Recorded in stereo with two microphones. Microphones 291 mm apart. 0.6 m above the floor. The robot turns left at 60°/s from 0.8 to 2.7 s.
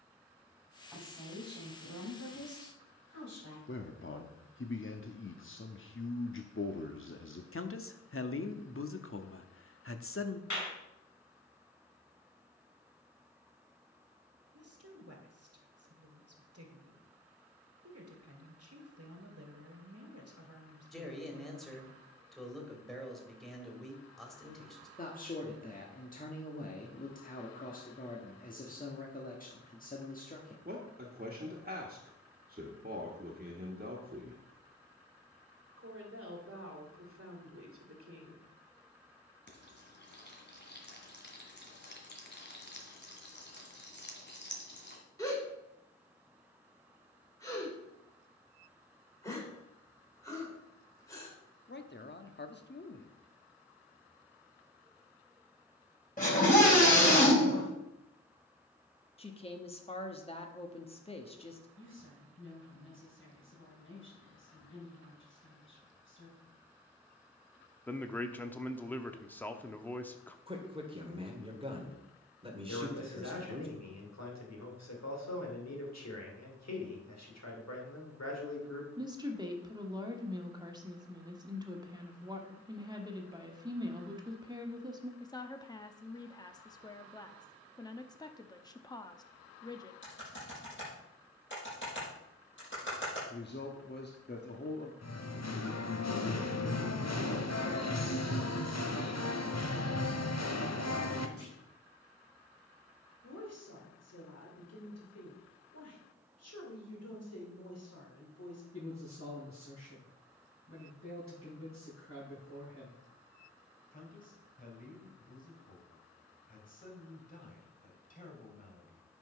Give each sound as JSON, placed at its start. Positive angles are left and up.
{"t": 0.9, "sound": "a woman speaking", "azimuth_deg": 180, "distance_m": 3.5}
{"t": 3.7, "sound": "a man speaking", "side_deg": 45, "distance_m": 0.8}
{"t": 7.5, "sound": "a man speaking", "side_deg": 50, "distance_m": 0.8}
{"t": 10.5, "sound": "a clap", "side_deg": 80, "distance_m": 2.5}
{"t": 14.5, "sound": "a woman speaking", "side_deg": -55, "distance_m": 2.0}
{"t": 20.9, "sound": "a man speaking", "side_deg": 0, "distance_m": 2.0}
{"t": 25.0, "sound": "a man speaking", "side_deg": 30, "distance_m": 1.2}
{"t": 30.6, "sound": "a man speaking", "side_deg": -30, "distance_m": 1.2}
{"t": 35.8, "sound": "a woman speaking", "side_deg": -45, "distance_m": 2.0}
{"t": 39.5, "sound": "frying", "side_deg": 35, "distance_m": 1.8}
{"t": 45.2, "sound": "a gasp", "side_deg": 10, "distance_m": 2.5}
{"t": 51.7, "sound": "a man speaking", "side_deg": 35, "distance_m": 0.8}
{"t": 56.2, "sound": "a scream", "side_deg": 30, "distance_m": 4.0}
{"t": 59.2, "sound": "a woman speaking", "side_deg": 20, "distance_m": 1.1}
{"t": 61.8, "sound": "a woman speaking", "side_deg": 40, "distance_m": 4.0}
{"t": 67.9, "sound": "a man speaking", "side_deg": 5, "distance_m": 0.8}
{"t": 70.5, "sound": "a man speaking", "side_deg": -20, "distance_m": 2.0}
{"t": 72.7, "sound": "a man speaking", "side_deg": 65, "distance_m": 2.5}
{"t": 79.0, "sound": "a woman speaking", "side_deg": -15, "distance_m": 1.4}
{"t": 85.2, "sound": "a woman speaking", "side_deg": 15, "distance_m": 0.7}
{"t": 90.0, "sound": "typing on a keyboard", "side_deg": 40, "distance_m": 6.0}
{"t": 93.3, "sound": "a man speaking", "side_deg": 35, "distance_m": 1.0}
{"t": 95.0, "sound": "singing", "side_deg": 60, "distance_m": 1.0}
{"t": 101.4, "sound": "a clunk", "side_deg": 50, "distance_m": 4.5}
{"t": 103.2, "sound": "a woman speaking", "side_deg": 60, "distance_m": 2.5}
{"t": 108.7, "sound": "a man speaking", "side_deg": 50, "distance_m": 6.0}
{"t": 113.9, "sound": "a man speaking", "side_deg": 30, "distance_m": 2.5}